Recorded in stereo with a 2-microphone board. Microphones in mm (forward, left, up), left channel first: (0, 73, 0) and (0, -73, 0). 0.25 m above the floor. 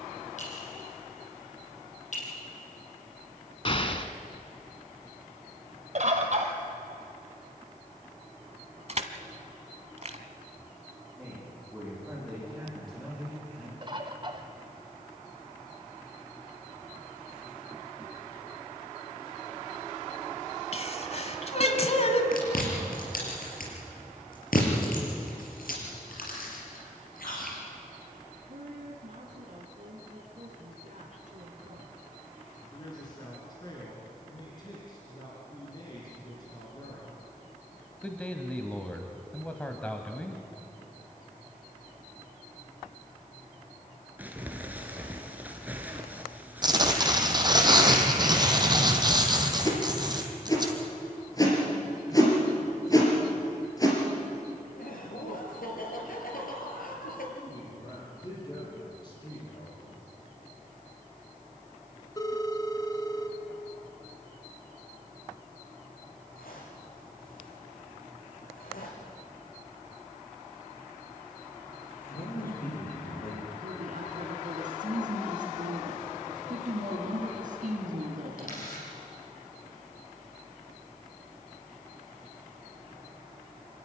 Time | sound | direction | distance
0.4 | a clink | 55° left (ahead or behind) | 4.5 m
3.6 | an explosion | 40° left (ahead or behind) | 1.2 m
6.0 | a bird | 55° right (ahead or behind) | 2.5 m
8.9 | crushing | 50° right (ahead or behind) | 1.1 m
11.2 | a man speaking | centre (ahead or behind) | 10 m
13.8 | a bird | 35° right (ahead or behind) | 1.5 m
20.7 | a sneeze | 45° left (ahead or behind) | 2 m
22.3 | chewing | 75° left (ahead or behind) | 5 m
28.4 | a woman speaking | 60° right (ahead or behind) | 3 m
32.7 | a man speaking | 30° left (ahead or behind) | 4 m
38.0 | a man speaking | 10° left (ahead or behind) | 1.3 m
44.2 | crumpling | 10° right (ahead or behind) | 1.9 m
46.6 | tearing paper | 30° right (ahead or behind) | 2 m
49.6 | a whoosh | 25° left (ahead or behind) | 4 m
54.8 | laughter | 75° left (ahead or behind) | 5 m
57.4 | a man speaking | 30° left (ahead or behind) | 8 m
62.2 | a phone ringing | 25° left (ahead or behind) | 1.5 m
66.3 | a zipper | 80° left | 5 m
72.1 | a man speaking | 75° left (ahead or behind) | 7.5 m
73.5 | a woman speaking | 65° right (ahead or behind) | 3.5 m
78.4 | a camera shutter | 65° left (ahead or behind) | 5.5 m